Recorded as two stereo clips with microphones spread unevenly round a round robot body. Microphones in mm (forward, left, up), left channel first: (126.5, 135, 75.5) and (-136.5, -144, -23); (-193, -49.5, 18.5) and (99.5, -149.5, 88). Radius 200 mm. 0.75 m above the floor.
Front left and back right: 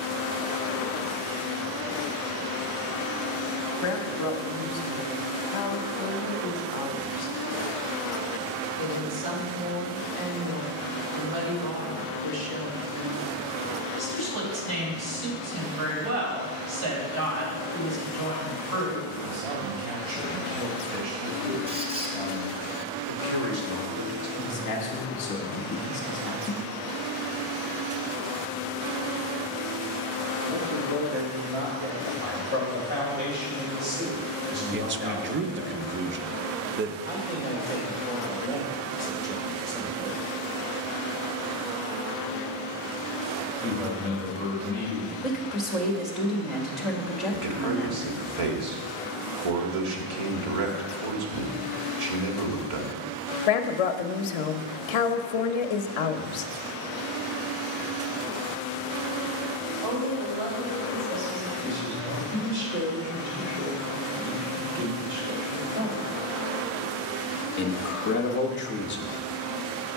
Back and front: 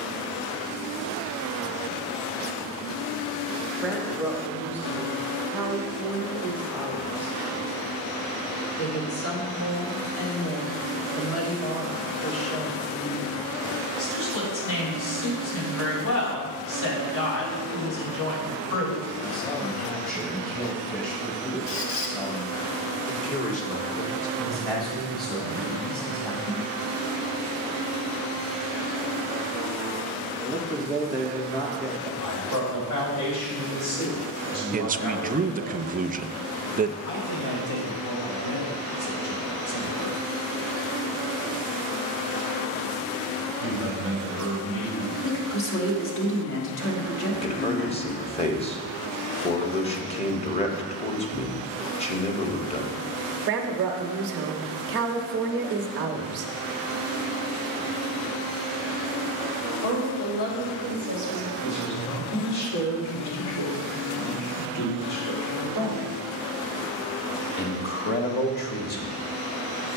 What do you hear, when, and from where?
3.8 s a woman speaking: 80° left, 0.9 m
8.8 s a woman speaking: 160° right, 2.5 m
13.9 s a woman speaking: straight behind, 3.5 m
19.2 s a man speaking: 135° right, 4 m
21.7 s a squeak: 150° left, 1.2 m
23.1 s a man speaking: 160° right, 2.5 m
24.4 s a man speaking: 110° left, 1.3 m
30.4 s a man speaking: 115° right, 2 m
32.2 s a man speaking: 165° left, 4 m
34.7 s a man speaking: 90° right, 0.6 m
37.0 s a man speaking: 150° left, 3 m
43.6 s a man speaking: 155° left, 4 m
45.2 s a woman speaking: 150° left, 1.6 m
47.3 s a man speaking: 135° right, 1.6 m
53.5 s a woman speaking: 40° left, 0.6 m
59.8 s a woman speaking: 160° right, 4 m
61.6 s a man speaking: 170° left, 3 m
67.6 s a man speaking: 115° left, 1.0 m